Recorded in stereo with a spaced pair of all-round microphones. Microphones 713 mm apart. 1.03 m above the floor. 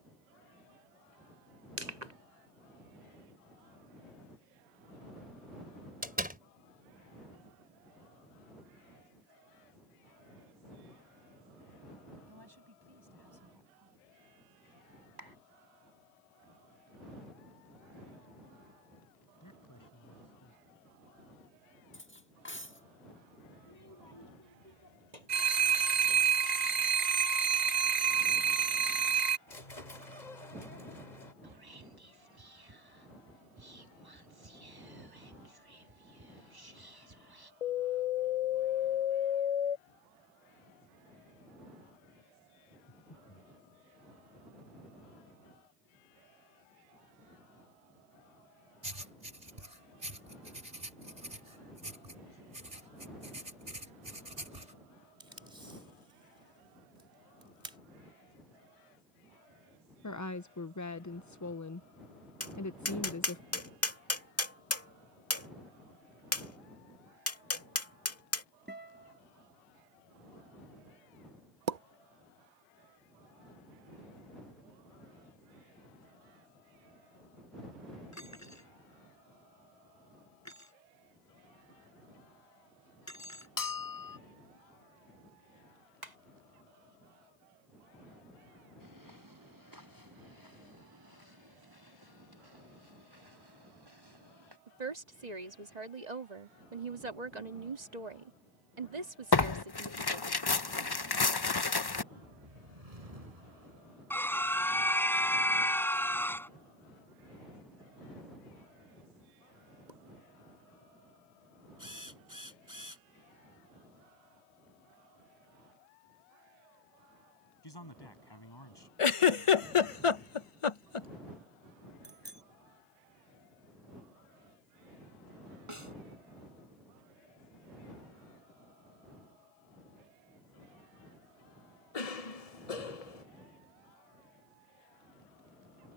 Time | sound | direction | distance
1.8 | crushing | 70° right (ahead or behind) | ?
6.0 | a door slam | 10° right (ahead or behind) | ?
12.3 | a woman speaking | 30° right (ahead or behind) | ?
15.2 | a clap | 85° right | ?
19.4 | a man speaking | 25° left (ahead or behind) | ?
21.9 | cutlery clinking | 15° left (ahead or behind) | ?
23.6 | a child speaking | 65° right (ahead or behind) | ?
25.3 | a phone ringing | 75° right (ahead or behind) | ?
29.5 | a squeak | 80° left | ?
31.4 | whispering | 30° right (ahead or behind) | ?
37.6 | an alarm | 55° left (ahead or behind) | ?
42.9 | breathing | 35° left (ahead or behind) | ?
48.8 | writing | 70° right (ahead or behind) | ?
55.2 | tape being pulled | 60° right (ahead or behind) | ?
60.0 | a woman speaking | 25° left (ahead or behind) | ?
62.4 | tapping | 20° left (ahead or behind) | ?
68.7 | a guitar | 15° right (ahead or behind) | ?
71.7 | a pop | 65° right (ahead or behind) | ?
78.1 | cutlery clinking | 25° left (ahead or behind) | ?
83.6 | a bell | 30° left (ahead or behind) | ?
86.0 | hammering | 75° right (ahead or behind) | ?
88.8 | footsteps | 25° right (ahead or behind) | ?
94.7 | a woman speaking | 70° right (ahead or behind) | ?
99.3 | tearing paper | 35° left (ahead or behind) | ?
102.1 | a whoosh | 55° right (ahead or behind) | ?
104.1 | a scream | 5° left (ahead or behind) | ?
109.9 | a pop | 90° right | ?
111.8 | a drill | 25° right (ahead or behind) | ?
117.6 | a man speaking | 35° left (ahead or behind) | ?
119.0 | a giggle | 45° left (ahead or behind) | ?
122.0 | a bicycle bell | 35° right (ahead or behind) | ?
125.7 | a snare drum | 45° right (ahead or behind) | ?
131.9 | a cough | 55° left (ahead or behind) | ?